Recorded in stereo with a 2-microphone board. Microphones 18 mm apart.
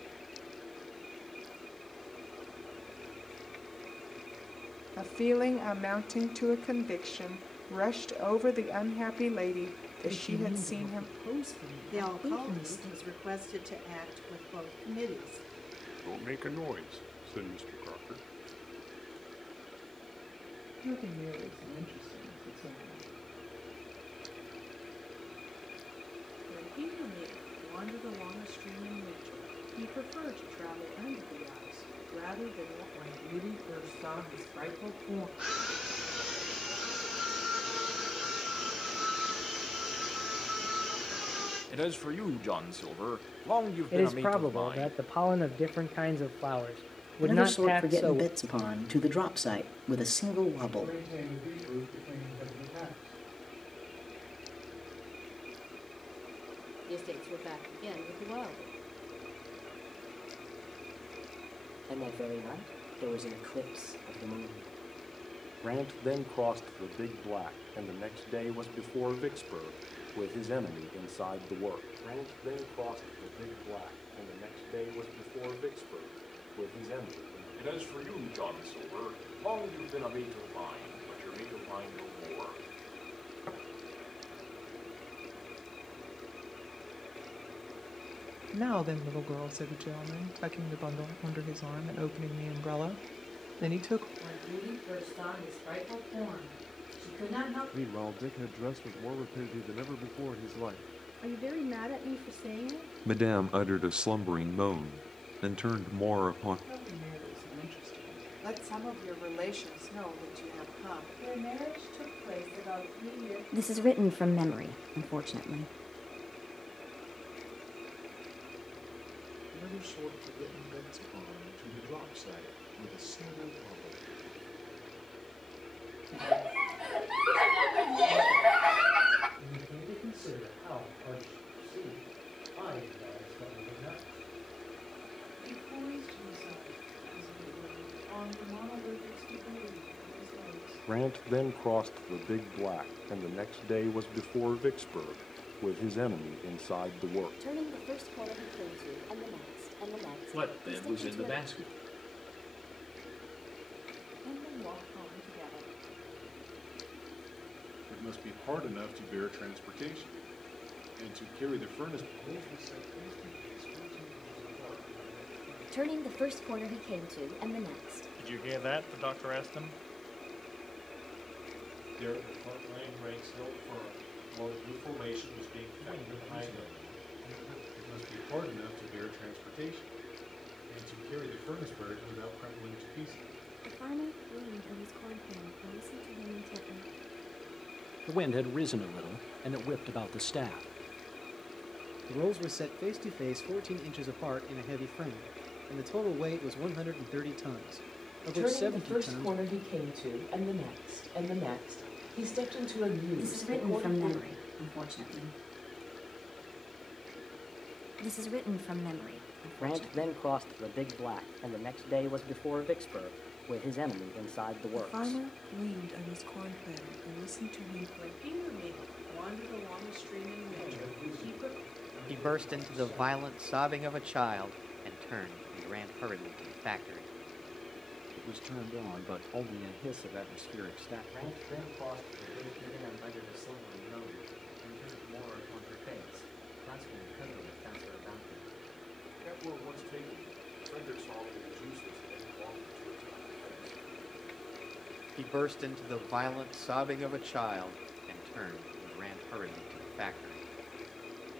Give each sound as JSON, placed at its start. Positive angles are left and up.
{"t": 5.0, "sound": "a woman speaking", "side_deg": 20, "distance_m": 1.4}
{"t": 10.1, "sound": "a woman speaking", "side_deg": -30, "distance_m": 1.4}
{"t": 11.9, "sound": "a woman speaking", "side_deg": -55, "distance_m": 2.5}
{"t": 16.1, "sound": "a man speaking", "side_deg": -35, "distance_m": 0.6}
{"t": 20.8, "sound": "a woman speaking", "side_deg": -85, "distance_m": 2.5}
{"t": 26.5, "sound": "a woman speaking", "side_deg": -55, "distance_m": 2.5}
{"t": 33.0, "sound": "a woman speaking", "side_deg": -65, "distance_m": 2.5}
{"t": 35.4, "sound": "a scream", "side_deg": -85, "distance_m": 9.5}
{"t": 41.7, "sound": "a man speaking", "side_deg": 25, "distance_m": 0.6}
{"t": 43.9, "sound": "a man speaking", "side_deg": 10, "distance_m": 0.5}
{"t": 47.2, "sound": "a man speaking", "side_deg": 25, "distance_m": 1.4}
{"t": 50.8, "sound": "a man speaking", "side_deg": -80, "distance_m": 6.0}
{"t": 56.9, "sound": "a woman speaking", "side_deg": 5, "distance_m": 2.0}
{"t": 61.9, "sound": "a man speaking", "side_deg": -55, "distance_m": 2.0}
{"t": 65.6, "sound": "a man speaking", "side_deg": -5, "distance_m": 1.3}
{"t": 72.0, "sound": "a man speaking", "side_deg": -35, "distance_m": 3.0}
{"t": 77.6, "sound": "a man speaking", "side_deg": -85, "distance_m": 4.5}
{"t": 83.5, "sound": "tapping", "side_deg": -55, "distance_m": 3.5}
{"t": 88.5, "sound": "a woman speaking", "side_deg": -85, "distance_m": 1.0}
{"t": 94.2, "sound": "a woman speaking", "side_deg": -60, "distance_m": 8.5}
{"t": 97.7, "sound": "a man speaking", "side_deg": 10, "distance_m": 0.5}
{"t": 101.2, "sound": "a woman speaking", "side_deg": -60, "distance_m": 2.0}
{"t": 103.0, "sound": "a man speaking", "side_deg": -60, "distance_m": 0.5}
{"t": 106.7, "sound": "a woman speaking", "side_deg": -35, "distance_m": 6.5}
{"t": 108.4, "sound": "a woman speaking", "side_deg": -25, "distance_m": 3.5}
{"t": 111.2, "sound": "a woman speaking", "side_deg": -75, "distance_m": 9.5}
{"t": 113.5, "sound": "a woman speaking", "side_deg": -15, "distance_m": 0.5}
{"t": 119.5, "sound": "a man speaking", "side_deg": -30, "distance_m": 2.5}
{"t": 126.1, "sound": "a giggle", "side_deg": -45, "distance_m": 2.5}
{"t": 129.4, "sound": "a man speaking", "side_deg": -60, "distance_m": 4.5}
{"t": 135.4, "sound": "a woman speaking", "side_deg": -85, "distance_m": 9.0}
{"t": 140.9, "sound": "a man speaking", "side_deg": 55, "distance_m": 0.6}
{"t": 147.4, "sound": "a woman speaking", "side_deg": 10, "distance_m": 2.5}
{"t": 150.3, "sound": "a man speaking", "side_deg": -10, "distance_m": 1.7}
{"t": 154.2, "sound": "a woman speaking", "side_deg": -70, "distance_m": 3.5}
{"t": 157.9, "sound": "a man speaking", "side_deg": -55, "distance_m": 2.5}
{"t": 162.1, "sound": "a man speaking", "side_deg": -40, "distance_m": 6.5}
{"t": 165.7, "sound": "a woman speaking", "side_deg": -40, "distance_m": 1.9}
{"t": 168.2, "sound": "a man speaking", "side_deg": 25, "distance_m": 0.9}
{"t": 172.0, "sound": "a man speaking", "side_deg": -80, "distance_m": 9.0}
{"t": 175.8, "sound": "a man speaking", "side_deg": -70, "distance_m": 5.5}
{"t": 177.8, "sound": "a man speaking", "side_deg": -70, "distance_m": 6.0}
{"t": 183.7, "sound": "a woman speaking", "side_deg": -15, "distance_m": 1.0}
{"t": 188.1, "sound": "a man speaking", "side_deg": 30, "distance_m": 0.6}
{"t": 192.1, "sound": "a man speaking", "side_deg": -35, "distance_m": 0.7}
{"t": 198.3, "sound": "a woman speaking", "side_deg": -75, "distance_m": 6.0}
{"t": 203.2, "sound": "a woman speaking", "side_deg": -50, "distance_m": 9.5}
{"t": 208.0, "sound": "a woman speaking", "side_deg": -15, "distance_m": 1.7}
{"t": 209.6, "sound": "a man speaking", "side_deg": 55, "distance_m": 1.0}
{"t": 214.8, "sound": "a woman speaking", "side_deg": 10, "distance_m": 1.6}
{"t": 218.0, "sound": "a woman speaking", "side_deg": -55, "distance_m": 5.0}
{"t": 220.5, "sound": "a man speaking", "side_deg": -85, "distance_m": 6.0}
{"t": 222.1, "sound": "a man speaking", "side_deg": -65, "distance_m": 0.6}
{"t": 228.2, "sound": "a man speaking", "side_deg": -65, "distance_m": 1.2}
{"t": 231.1, "sound": "a man speaking", "side_deg": -50, "distance_m": 7.0}
{"t": 232.6, "sound": "a man speaking", "side_deg": -45, "distance_m": 6.0}
{"t": 239.2, "sound": "a man speaking", "side_deg": -30, "distance_m": 4.5}
{"t": 245.2, "sound": "a man speaking", "side_deg": -35, "distance_m": 1.2}